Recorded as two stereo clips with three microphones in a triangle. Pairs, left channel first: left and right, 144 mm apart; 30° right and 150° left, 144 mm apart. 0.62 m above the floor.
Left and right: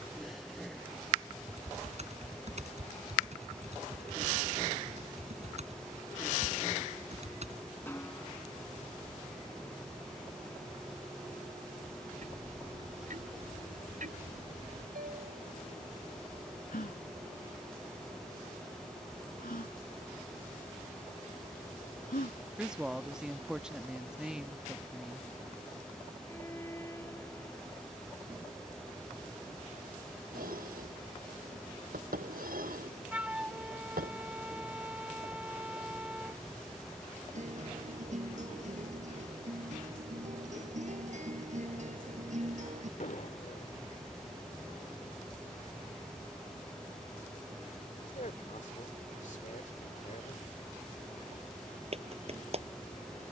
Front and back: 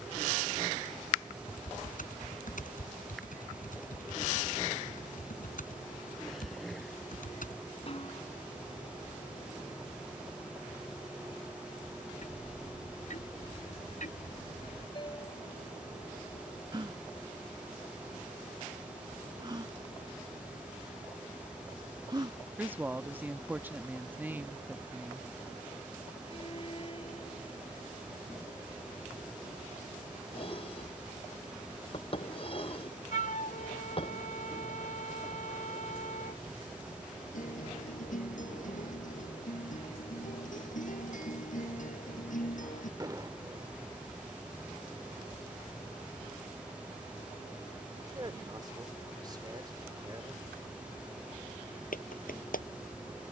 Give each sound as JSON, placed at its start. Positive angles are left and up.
{"t": 1.5, "sound": "typing on a keyboard", "azimuth_deg": -50}
{"t": 7.9, "sound": "a snare drum", "azimuth_deg": 15}
{"t": 12.2, "sound": "ticking", "azimuth_deg": -60}
{"t": 14.9, "sound": "a piano", "azimuth_deg": -85}
{"t": 16.7, "sound": "a gasp", "azimuth_deg": 90}
{"t": 22.6, "sound": "a woman speaking", "azimuth_deg": -165}
{"t": 26.3, "sound": "a violin", "azimuth_deg": 20}
{"t": 30.3, "sound": "dishes clattering", "azimuth_deg": -80}
{"t": 33.1, "sound": "a flute", "azimuth_deg": -10}
{"t": 37.3, "sound": "a guitar", "azimuth_deg": -55}
{"t": 43.0, "sound": "an explosion", "azimuth_deg": 90}
{"t": 48.0, "sound": "a man speaking", "azimuth_deg": 95}
{"t": 51.9, "sound": "a clap", "azimuth_deg": -45}